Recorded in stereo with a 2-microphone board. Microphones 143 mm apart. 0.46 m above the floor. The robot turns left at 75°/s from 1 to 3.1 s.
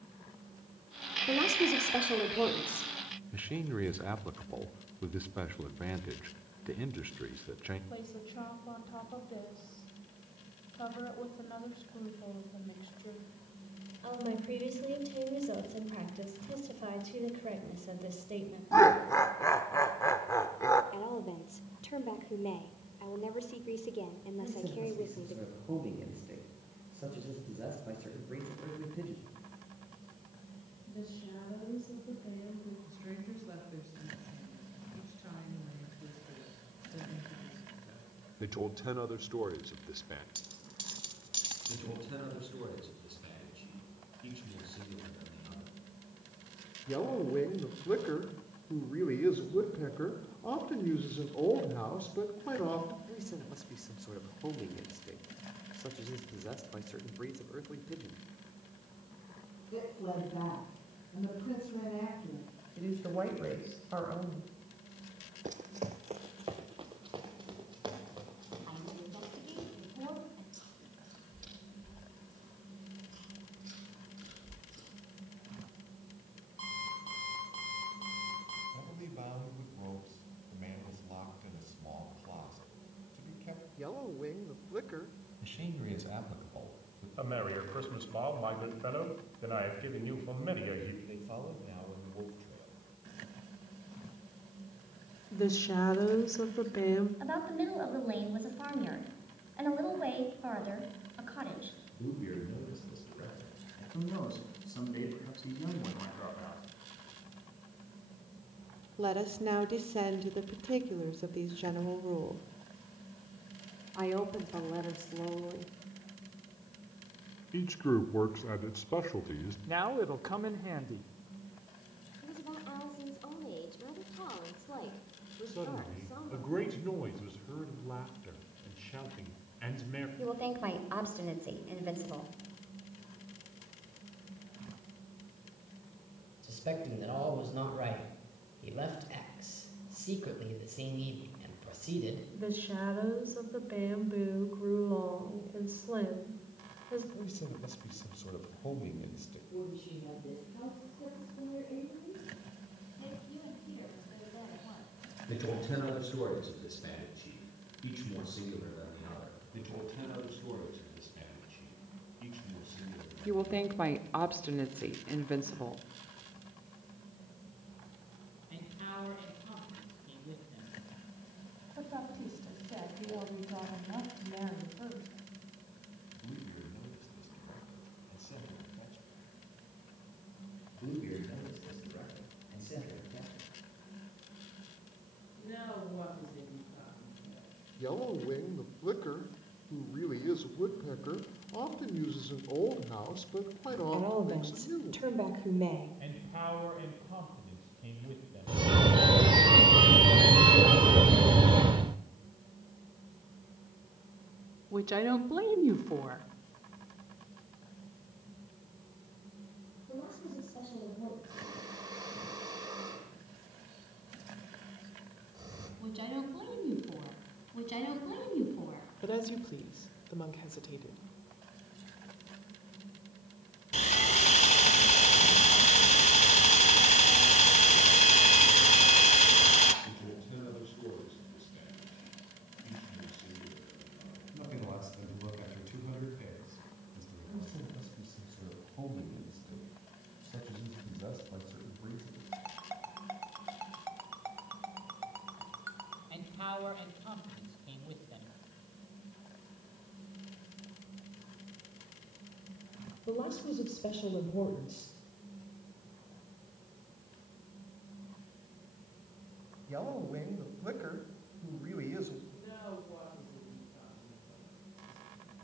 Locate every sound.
1.3 s a woman speaking: 30° right (ahead or behind), 1.3 m; by 2.9 s 20° left (ahead or behind), 1.3 m
3.3 s a man speaking: 10° right (ahead or behind), 0.7 m
7.9 s a woman speaking: 35° left (ahead or behind), 2 m
14.0 s a woman speaking: 55° right (ahead or behind), 2.5 m
18.7 s laughter: 20° left (ahead or behind), 1.0 m
20.9 s a woman speaking: 50° left (ahead or behind), 1.1 m
24.4 s a man speaking: 15° right (ahead or behind), 7 m
30.9 s a woman speaking: 30° left (ahead or behind), 8 m
32.9 s a woman speaking: 20° right (ahead or behind), 6 m
38.4 s a man speaking: 25° right (ahead or behind), 0.8 m
40.4 s a dropped coin: 40° right (ahead or behind), 0.8 m
41.7 s a man speaking: 40° right (ahead or behind), 5 m
46.9 s a man speaking: 10° left (ahead or behind), 1.5 m
53.1 s a man speaking: 5° right (ahead or behind), 1.4 m
59.7 s a woman speaking: 45° left (ahead or behind), 5 m
62.8 s a woman speaking: 15° right (ahead or behind), 1.9 m
65.5 s running footsteps: 65° right (ahead or behind), 0.9 m; by 69.7 s 30° right (ahead or behind), 5.5 m
68.7 s a woman speaking: 40° right (ahead or behind), 4 m
70.5 s chewing: 65° right (ahead or behind), 9 m
76.6 s an alarm clock: 50° left (ahead or behind), 6 m
78.7 s a man speaking: 65° right (ahead or behind), 3 m
83.8 s a man speaking: 5° right (ahead or behind), 0.9 m
85.4 s a man speaking: 55° right (ahead or behind), 2.5 m
87.2 s a man speaking: 35° right (ahead or behind), 2.5 m
91.0 s a man speaking: 55° right (ahead or behind), 2.5 m
95.3 s a woman speaking: 25° left (ahead or behind), 1.1 m
97.2 s a woman speaking: 10° right (ahead or behind), 3.5 m
101.9 s a man speaking: 80° left, 7 m
103.9 s a man speaking: 25° left (ahead or behind), 4.5 m
109.0 s a woman speaking: 45° right (ahead or behind), 0.9 m
114.0 s a woman speaking: 15° right (ahead or behind), 1.1 m
117.5 s a man speaking: 20° left (ahead or behind), 0.8 m
119.7 s a man speaking: 25° right (ahead or behind), 0.8 m
122.2 s a woman speaking: 35° left (ahead or behind), 1.5 m
125.5 s a man speaking: 5° left (ahead or behind), 1.7 m
130.2 s a woman speaking: 15° right (ahead or behind), 2 m
136.4 s a man speaking: 65° right (ahead or behind), 1.9 m
142.3 s a woman speaking: 15° right (ahead or behind), 2 m
147.1 s a man speaking: 50° left (ahead or behind), 1.9 m
149.5 s a woman speaking: 65° left (ahead or behind), 8 m
153.0 s a woman speaking: 35° left (ahead or behind), 4.5 m
155.3 s a man speaking: 25° left (ahead or behind), 6 m
159.5 s a man speaking: 65° right (ahead or behind), 4 m
163.2 s a woman speaking: 15° right (ahead or behind), 1.0 m
168.5 s a man speaking: 60° right (ahead or behind), 6 m
171.8 s a woman speaking: 30° right (ahead or behind), 3.5 m
176.2 s a man speaking: 55° left (ahead or behind), 3 m
180.7 s a man speaking: 65° left (ahead or behind), 9 m
185.4 s a woman speaking: 80° left, 7.5 m
187.8 s a man speaking: 35° left (ahead or behind), 1.3 m
193.9 s a woman speaking: 40° right (ahead or behind), 1.8 m
196.0 s a man speaking: 65° right (ahead or behind), 1.9 m
198.5 s a phone ringing: 35° right (ahead or behind), 0.6 m
204.7 s a woman speaking: 25° right (ahead or behind), 0.8 m
209.9 s a woman speaking: 35° left (ahead or behind), 8.5 m
211.3 s breathing: 30° right (ahead or behind), 2 m
215.8 s a woman speaking: 40° right (ahead or behind), 3.5 m
217.5 s a woman speaking: 55° left (ahead or behind), 3.5 m
219.0 s a woman speaking: 35° left (ahead or behind), 1.2 m
223.7 s sawing: 60° left (ahead or behind), 0.9 m
229.8 s a man speaking: 55° left (ahead or behind), 8.5 m
234.3 s a man speaking: 65° right (ahead or behind), 4.5 m
237.3 s a man speaking: 40° right (ahead or behind), 2.5 m
242.3 s a ringtone: 20° right (ahead or behind), 1.3 m
246.1 s a man speaking: 45° right (ahead or behind), 2.5 m
253.1 s a woman speaking: 60° left (ahead or behind), 1.7 m
259.7 s a man speaking: 20° right (ahead or behind), 2.5 m
262.3 s a woman speaking: 30° left (ahead or behind), 8 m